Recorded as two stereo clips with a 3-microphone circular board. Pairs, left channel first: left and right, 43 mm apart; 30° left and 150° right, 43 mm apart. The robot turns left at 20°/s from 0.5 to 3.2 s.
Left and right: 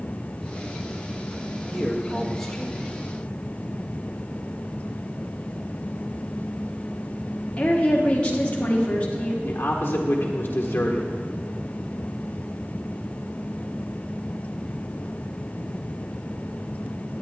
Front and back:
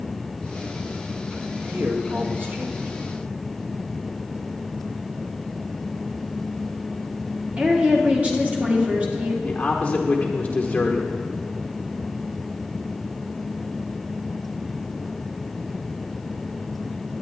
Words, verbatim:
Here, call the street. Ere he had reached his twenty-first year, the opposite wicket was deserted.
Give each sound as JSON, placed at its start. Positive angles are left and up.
{"t": 1.7, "sound": "a man speaking", "azimuth_deg": -175, "distance_m": 1.8}
{"t": 7.6, "sound": "a woman speaking", "azimuth_deg": 150, "distance_m": 2.5}
{"t": 9.4, "sound": "a man speaking", "azimuth_deg": 85, "distance_m": 1.1}